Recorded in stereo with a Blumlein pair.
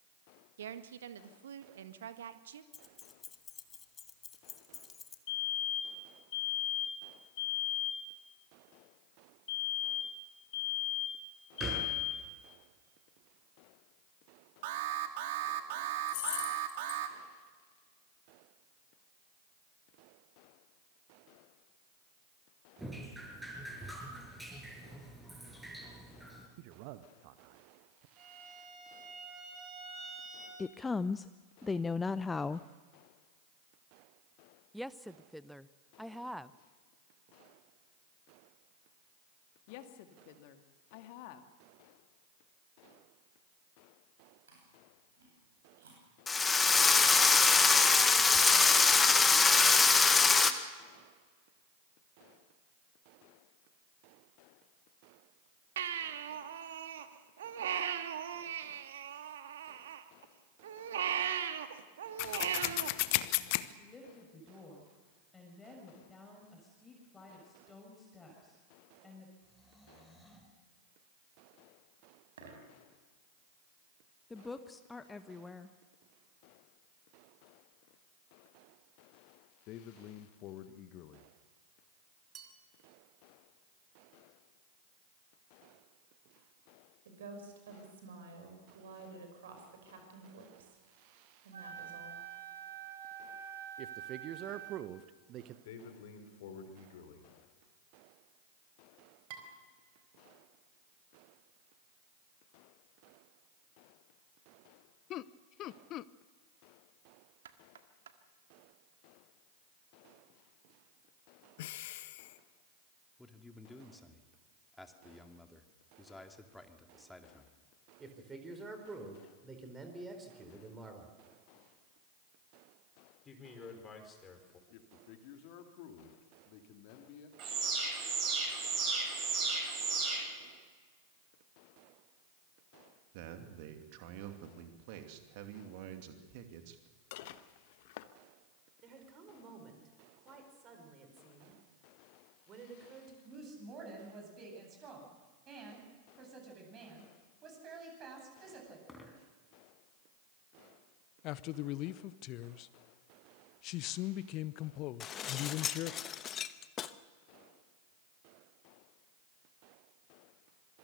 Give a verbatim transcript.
Guaranteed under the Food and Drug Act. It comes, they know not how. Yes, said the fiddler, I have. Yes, said the fiddler, I have. The books are everywhere. David leaned forward eagerly. The ghost of a smile glided across the captain's lips, and that was all. If the figures are approved, they can... David leaned forward eagerly. What have you been doing, Sonny? Asked the young mother, whose eyes had brightened at the sight of him. If the figures are approved, they can then be executed in Marlow. Give me your advice, therefore. If the figures are approved, they can then be executed. Then they triumphantly placed heavy lines of pickets. There had come a moment, quite suddenly it seemed, when it occurred to Moose Morden was big and strong, and, for such a big man, was fairly fast physically. After the relief of tears, she soon became composed and even cheerful.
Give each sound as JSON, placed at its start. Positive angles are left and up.
{"t": 0.6, "sound": "a woman speaking", "azimuth_deg": -65, "distance_m": 1.5}
{"t": 2.7, "sound": "keys jangling", "azimuth_deg": 20, "distance_m": 1.5}
{"t": 5.3, "sound": "a fire alarm", "azimuth_deg": 55, "distance_m": 6.5}
{"t": 11.6, "sound": "a thud", "azimuth_deg": -25, "distance_m": 9.0}
{"t": 14.6, "sound": "an alarm", "azimuth_deg": -50, "distance_m": 2.0}
{"t": 16.1, "sound": "keys jangling", "azimuth_deg": 50, "distance_m": 2.5}
{"t": 22.8, "sound": "dripping", "azimuth_deg": -5, "distance_m": 6.0}
{"t": 26.6, "sound": "a man speaking", "azimuth_deg": -45, "distance_m": 1.1}
{"t": 28.2, "sound": "a violin", "azimuth_deg": -30, "distance_m": 6.5}
{"t": 30.6, "sound": "a woman speaking", "azimuth_deg": 15, "distance_m": 0.5}
{"t": 34.7, "sound": "a woman speaking", "azimuth_deg": 0, "distance_m": 0.8}
{"t": 39.7, "sound": "a woman speaking", "azimuth_deg": 45, "distance_m": 2.0}
{"t": 44.5, "sound": "chewing", "azimuth_deg": -70, "distance_m": 10.0}
{"t": 46.3, "sound": "a drill", "azimuth_deg": 15, "distance_m": 1.7}
{"t": 55.8, "sound": "a baby crying", "azimuth_deg": -60, "distance_m": 1.5}
{"t": 62.2, "sound": "scissors", "azimuth_deg": 45, "distance_m": 0.9}
{"t": 63.8, "sound": "a woman speaking", "azimuth_deg": 15, "distance_m": 6.0}
{"t": 69.4, "sound": "snoring", "azimuth_deg": 5, "distance_m": 4.5}
{"t": 72.4, "sound": "a dropped coin", "azimuth_deg": -60, "distance_m": 5.0}
{"t": 74.3, "sound": "a woman speaking", "azimuth_deg": 10, "distance_m": 1.2}
{"t": 79.7, "sound": "a man speaking", "azimuth_deg": 40, "distance_m": 1.3}
{"t": 82.3, "sound": "a bell", "azimuth_deg": -25, "distance_m": 2.0}
{"t": 87.0, "sound": "a woman speaking", "azimuth_deg": -60, "distance_m": 6.5}
{"t": 91.5, "sound": "a flute", "azimuth_deg": -65, "distance_m": 4.5}
{"t": 93.8, "sound": "a man speaking", "azimuth_deg": -35, "distance_m": 1.3}
{"t": 95.7, "sound": "a man speaking", "azimuth_deg": 55, "distance_m": 4.0}
{"t": 99.3, "sound": "dishes clattering", "azimuth_deg": -50, "distance_m": 4.0}
{"t": 105.1, "sound": "laughter", "azimuth_deg": 35, "distance_m": 0.7}
{"t": 107.5, "sound": "knocking", "azimuth_deg": -65, "distance_m": 1.7}
{"t": 111.6, "sound": "breathing", "azimuth_deg": 50, "distance_m": 0.9}
{"t": 113.2, "sound": "a man speaking", "azimuth_deg": 5, "distance_m": 2.5}
{"t": 118.0, "sound": "a man speaking", "azimuth_deg": -15, "distance_m": 4.0}
{"t": 123.2, "sound": "a man speaking", "azimuth_deg": 20, "distance_m": 5.0}
{"t": 124.7, "sound": "a man speaking", "azimuth_deg": 45, "distance_m": 2.5}
{"t": 127.4, "sound": "an alarm", "azimuth_deg": -35, "distance_m": 9.5}
{"t": 133.1, "sound": "a man speaking", "azimuth_deg": -50, "distance_m": 2.5}
{"t": 137.1, "sound": "dishes clattering", "azimuth_deg": 50, "distance_m": 0.9}
{"t": 138.8, "sound": "a woman speaking", "azimuth_deg": -30, "distance_m": 5.5}
{"t": 143.2, "sound": "a woman speaking", "azimuth_deg": -30, "distance_m": 9.0}
{"t": 148.9, "sound": "a dropped coin", "azimuth_deg": 10, "distance_m": 3.5}
{"t": 151.2, "sound": "a man speaking", "azimuth_deg": 40, "distance_m": 0.8}
{"t": 155.0, "sound": "dishes clattering", "azimuth_deg": 30, "distance_m": 1.0}